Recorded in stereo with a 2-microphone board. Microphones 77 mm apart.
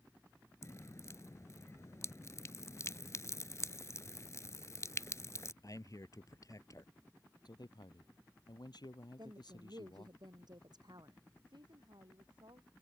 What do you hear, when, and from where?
0.6 s dripping: 40° left (ahead or behind)
5.6 s a man speaking: 50° left (ahead or behind)
7.5 s a man speaking: 65° left (ahead or behind)
9.2 s a woman speaking: 65° right (ahead or behind)
11.4 s a woman speaking: 85° right